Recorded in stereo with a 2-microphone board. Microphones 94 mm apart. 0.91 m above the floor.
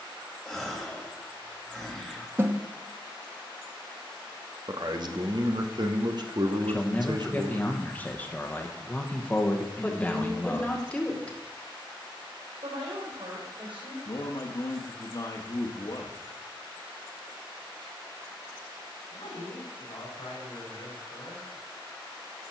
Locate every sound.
0.5 s a gasp: 5° left (ahead or behind), 1.7 m
2.4 s a snare drum: 30° right (ahead or behind), 0.9 m
4.7 s a man speaking: 55° right (ahead or behind), 1.2 m
6.6 s a man speaking: 20° left (ahead or behind), 1.0 m
9.8 s a woman speaking: 15° left (ahead or behind), 2 m
12.6 s a woman speaking: 70° right (ahead or behind), 4 m
14.1 s a man speaking: 55° left (ahead or behind), 1.1 m
19.1 s a man speaking: 75° left (ahead or behind), 5 m